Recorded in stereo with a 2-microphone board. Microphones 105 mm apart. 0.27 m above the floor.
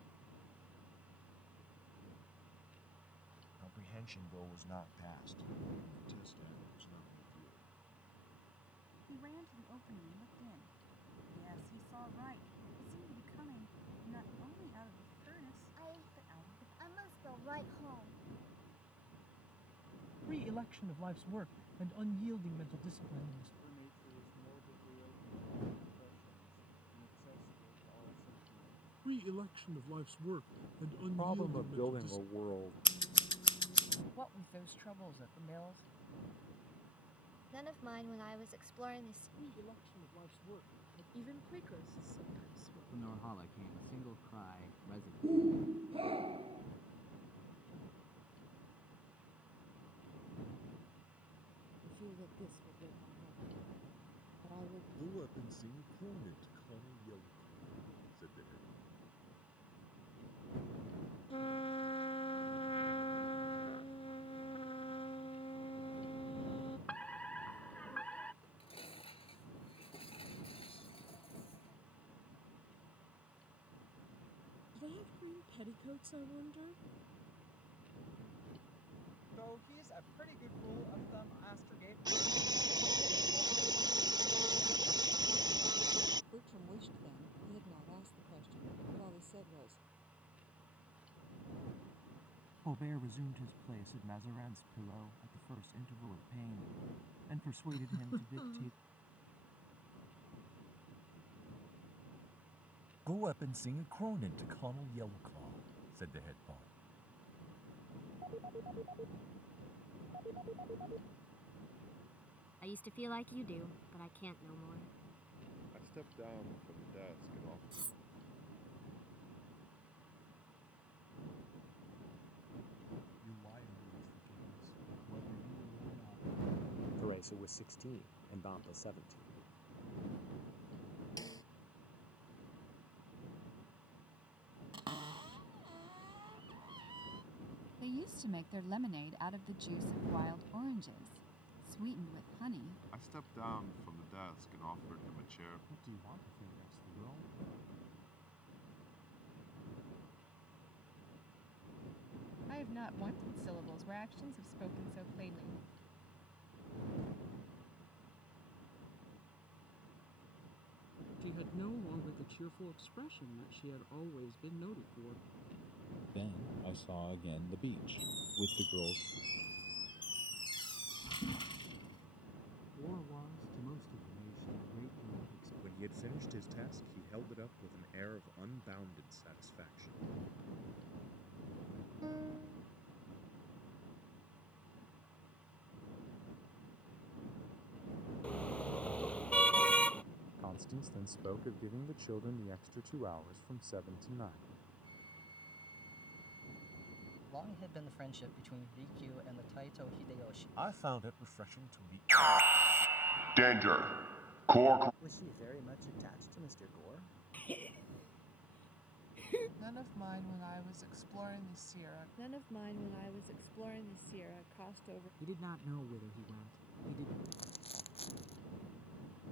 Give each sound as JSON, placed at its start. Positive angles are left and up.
{"t": 3.6, "sound": "a man speaking", "side_deg": -25}
{"t": 9.1, "sound": "a woman speaking", "side_deg": -30}
{"t": 15.8, "sound": "a woman speaking", "side_deg": -35}
{"t": 20.3, "sound": "a man speaking", "side_deg": -10}
{"t": 23.6, "sound": "a man speaking", "side_deg": 80}
{"t": 29.1, "sound": "a man speaking", "side_deg": -70}
{"t": 31.2, "sound": "a man speaking", "side_deg": 65}
{"t": 32.9, "sound": "scissors", "side_deg": 60}
{"t": 34.2, "sound": "a woman speaking", "side_deg": 20}
{"t": 37.5, "sound": "a woman speaking", "side_deg": -10}
{"t": 39.4, "sound": "a man speaking", "side_deg": 70}
{"t": 41.1, "sound": "a woman speaking", "side_deg": -5}
{"t": 42.9, "sound": "a man speaking", "side_deg": 15}
{"t": 45.2, "sound": "a shout", "side_deg": -75}
{"t": 51.8, "sound": "a woman speaking", "side_deg": -55}
{"t": 55.0, "sound": "a man speaking", "side_deg": 40}
{"t": 61.3, "sound": "a trumpet", "side_deg": 75}
{"t": 66.9, "sound": "a fire alarm", "side_deg": 15}
{"t": 68.4, "sound": "dishes clattering", "side_deg": 70}
{"t": 74.8, "sound": "a woman speaking", "side_deg": -65}
{"t": 79.4, "sound": "a woman speaking", "side_deg": 30}
{"t": 82.0, "sound": "a scream", "side_deg": -45}
{"t": 86.3, "sound": "a woman speaking", "side_deg": -65}
{"t": 92.7, "sound": "a woman speaking", "side_deg": -25}
{"t": 97.7, "sound": "a giggle", "side_deg": 45}
{"t": 103.1, "sound": "a man speaking", "side_deg": -25}
{"t": 108.2, "sound": "a phone ringing", "side_deg": -75}
{"t": 112.6, "sound": "a woman speaking", "side_deg": 15}
{"t": 115.7, "sound": "a man speaking", "side_deg": -15}
{"t": 117.7, "sound": "cutlery clinking", "side_deg": -60}
{"t": 123.2, "sound": "a man speaking", "side_deg": 35}
{"t": 127.0, "sound": "a man speaking", "side_deg": 85}
{"t": 131.2, "sound": "a snare drum", "side_deg": 40}
{"t": 134.7, "sound": "a cupboard door", "side_deg": -55}
{"t": 137.8, "sound": "a woman speaking", "side_deg": -55}
{"t": 142.9, "sound": "a man speaking", "side_deg": 10}
{"t": 145.7, "sound": "a man speaking", "side_deg": -55}
{"t": 152.5, "sound": "a woman speaking", "side_deg": 0}
{"t": 161.2, "sound": "a woman speaking", "side_deg": 65}
{"t": 166.1, "sound": "a man speaking", "side_deg": 60}
{"t": 168.0, "sound": "a squeak", "side_deg": 55}
{"t": 172.8, "sound": "a man speaking", "side_deg": 35}
{"t": 175.6, "sound": "a man speaking", "side_deg": -35}
{"t": 182.0, "sound": "a piano", "side_deg": -40}
{"t": 188.2, "sound": "a car horn", "side_deg": 15}
{"t": 190.4, "sound": "a man speaking", "side_deg": -50}
{"t": 194.8, "sound": "a flute", "side_deg": -45}
{"t": 197.3, "sound": "a man speaking", "side_deg": 5}
{"t": 200.6, "sound": "a man speaking", "side_deg": -30}
{"t": 202.1, "sound": "an alarm", "side_deg": -25}
{"t": 205.0, "sound": "a man speaking", "side_deg": 25}
{"t": 207.3, "sound": "a gasp", "side_deg": 15}
{"t": 209.6, "sound": "a woman speaking", "side_deg": -35}
{"t": 212.2, "sound": "a woman speaking", "side_deg": 20}
{"t": 215.2, "sound": "a man speaking", "side_deg": -35}
{"t": 217.2, "sound": "crumpling", "side_deg": 80}